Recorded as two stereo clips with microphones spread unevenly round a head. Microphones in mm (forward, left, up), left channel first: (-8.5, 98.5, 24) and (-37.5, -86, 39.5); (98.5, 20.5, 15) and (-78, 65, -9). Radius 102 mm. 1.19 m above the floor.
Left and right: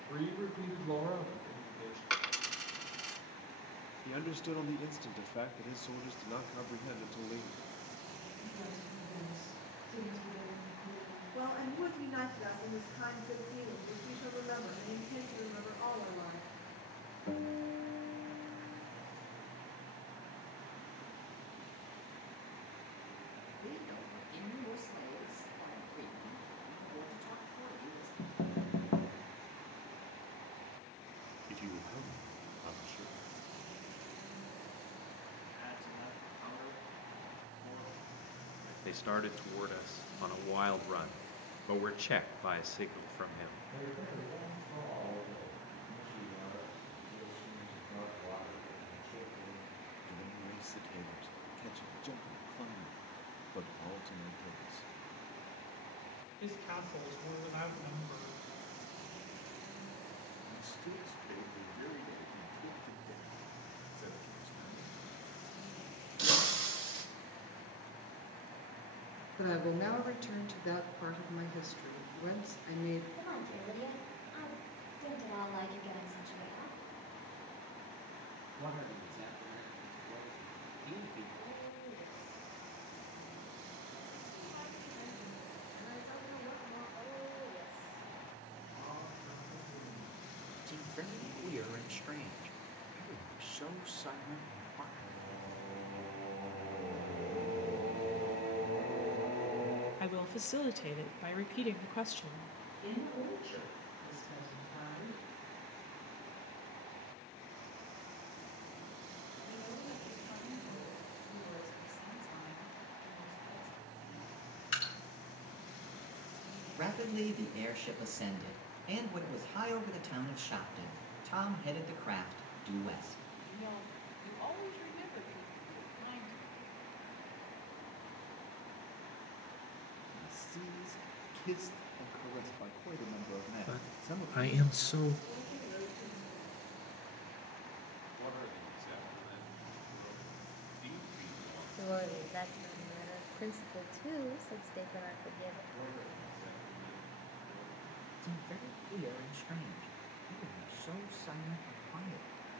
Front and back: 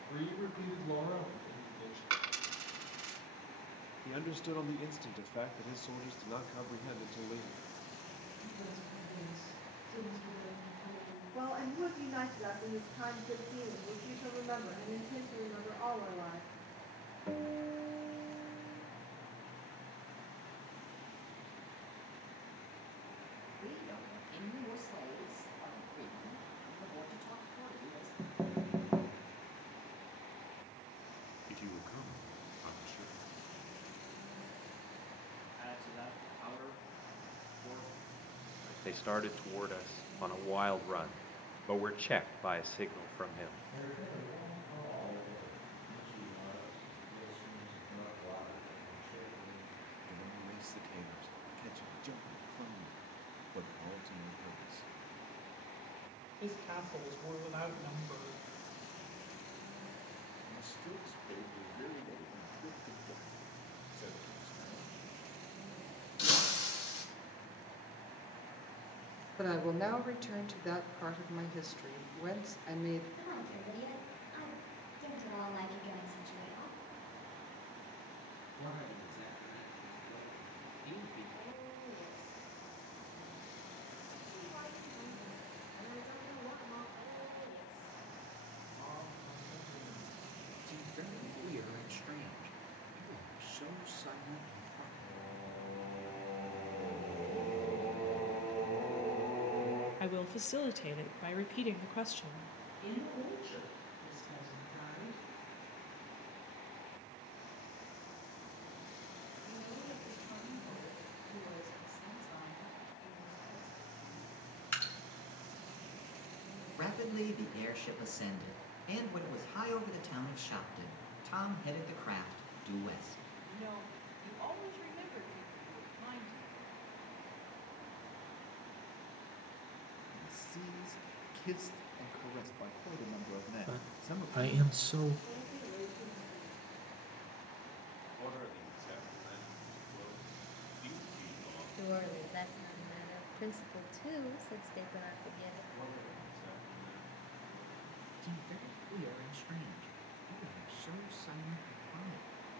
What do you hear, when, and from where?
0.1 s a man speaking: 10° left, 3 m; by 2.0 s 20° right, 3.5 m
2.1 s a dropped coin: 175° left, 1.9 m
4.0 s a man speaking: 45° left, 0.7 m
8.4 s a woman speaking: 15° right, 4 m
11.3 s a woman speaking: 90° left, 2.5 m
17.3 s a guitar: 85° left, 1.7 m
23.6 s a man speaking: 50° left, 5 m
28.2 s knocking: 85° left, 0.8 m
31.5 s a man speaking: 40° right, 0.8 m
35.6 s a man speaking: 70° left, 5.5 m
38.9 s a man speaking: 70° left, 0.6 m
43.7 s a man speaking: 25° right, 5.5 m
50.1 s a man speaking: 135° left, 0.8 m
56.4 s a woman speaking: 90° left, 4 m
60.5 s a man speaking: 45° left, 1.8 m
66.2 s breaking glass: 45° right, 1.9 m
69.4 s a woman speaking: 80° left, 1.6 m
73.2 s a woman speaking: 10° left, 4.5 m
78.6 s a man speaking: 40° right, 2.5 m
81.3 s a woman speaking: 40° left, 4 m
86.9 s a woman speaking: 170° left, 1.3 m
88.7 s a man speaking: 25° left, 5.5 m
90.7 s a man speaking: 175° left, 0.9 m
95.0 s singing: 35° left, 2.5 m
100.0 s a woman speaking: 40° left, 0.6 m
102.8 s a woman speaking: 20° left, 4.5 m
109.4 s a woman speaking: 25° left, 3.5 m
114.7 s dripping: 65° left, 2.5 m
116.8 s a man speaking: 40° right, 1.5 m
123.5 s a woman speaking: 125° left, 1.7 m
130.1 s a man speaking: 30° left, 1.0 m
133.7 s a man speaking: 105° left, 0.5 m
135.2 s a woman speaking: 40° left, 3 m
138.2 s a man speaking: 35° left, 2 m
141.8 s a woman speaking: 15° left, 0.5 m
145.7 s a man speaking: 25° right, 4 m
148.2 s a man speaking: 175° right, 0.8 m